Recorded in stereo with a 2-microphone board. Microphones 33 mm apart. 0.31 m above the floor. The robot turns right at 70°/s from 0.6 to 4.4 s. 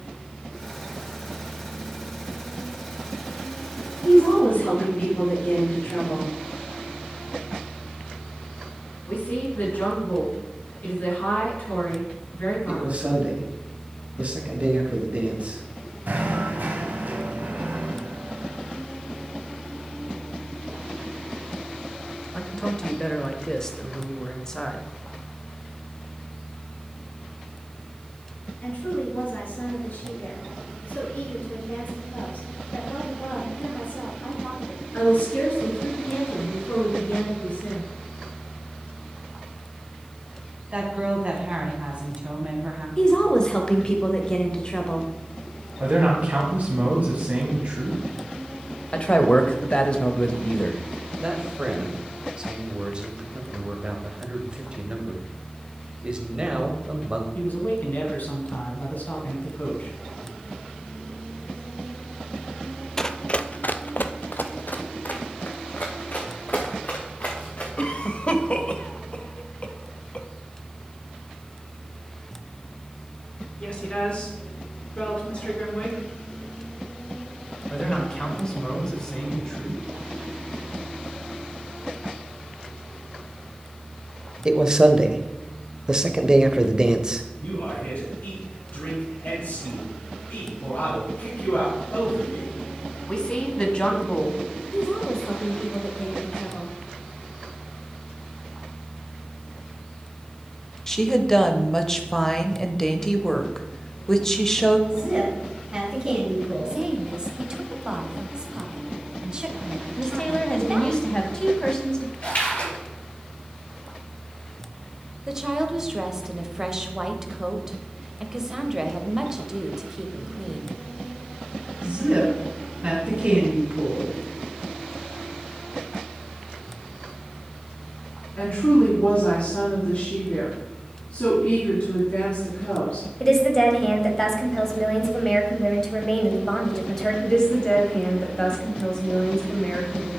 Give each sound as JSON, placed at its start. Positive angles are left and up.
{"t": 4.0, "sound": "a woman speaking", "side_deg": 50, "distance_m": 4.5}
{"t": 9.1, "sound": "a woman speaking", "side_deg": 70, "distance_m": 4.5}
{"t": 12.7, "sound": "a man speaking", "side_deg": -45, "distance_m": 2.5}
{"t": 16.1, "sound": "knocking", "side_deg": -65, "distance_m": 1.2}
{"t": 22.3, "sound": "a man speaking", "side_deg": 20, "distance_m": 0.9}
{"t": 28.6, "sound": "a woman speaking", "side_deg": 75, "distance_m": 5.0}
{"t": 34.9, "sound": "a woman speaking", "side_deg": 55, "distance_m": 3.5}
{"t": 40.7, "sound": "a woman speaking", "side_deg": -40, "distance_m": 2.5}
{"t": 43.0, "sound": "a woman speaking", "side_deg": 25, "distance_m": 1.0}
{"t": 45.8, "sound": "a man speaking", "side_deg": -50, "distance_m": 1.8}
{"t": 48.9, "sound": "a man speaking", "side_deg": 35, "distance_m": 1.1}
{"t": 51.2, "sound": "a man speaking", "side_deg": -30, "distance_m": 1.5}
{"t": 57.4, "sound": "a man speaking", "side_deg": 60, "distance_m": 2.5}
{"t": 63.0, "sound": "running footsteps", "side_deg": 15, "distance_m": 0.6}
{"t": 67.8, "sound": "a cough", "side_deg": 35, "distance_m": 1.2}
{"t": 73.6, "sound": "a woman speaking", "side_deg": 35, "distance_m": 3.5}
{"t": 77.7, "sound": "a man speaking", "side_deg": 25, "distance_m": 2.5}
{"t": 84.5, "sound": "a man speaking", "side_deg": -20, "distance_m": 0.9}
{"t": 87.4, "sound": "a man speaking", "side_deg": 70, "distance_m": 4.5}
{"t": 93.1, "sound": "a woman speaking", "side_deg": 30, "distance_m": 1.9}
{"t": 94.7, "sound": "a woman speaking", "side_deg": 30, "distance_m": 1.3}
{"t": 100.9, "sound": "a woman speaking", "side_deg": 15, "distance_m": 1.1}
{"t": 104.9, "sound": "a woman speaking", "side_deg": -20, "distance_m": 3.5}
{"t": 106.7, "sound": "a woman speaking", "side_deg": -25, "distance_m": 1.5}
{"t": 110.0, "sound": "a woman speaking", "side_deg": 25, "distance_m": 1.8}
{"t": 112.2, "sound": "a splash", "side_deg": 40, "distance_m": 3.5}
{"t": 115.3, "sound": "a woman speaking", "side_deg": -15, "distance_m": 1.0}
{"t": 121.8, "sound": "a woman speaking", "side_deg": -40, "distance_m": 4.0}
{"t": 128.4, "sound": "a woman speaking", "side_deg": 55, "distance_m": 3.0}
{"t": 133.2, "sound": "a woman speaking", "side_deg": 15, "distance_m": 1.8}
{"t": 137.2, "sound": "a woman speaking", "side_deg": 25, "distance_m": 1.5}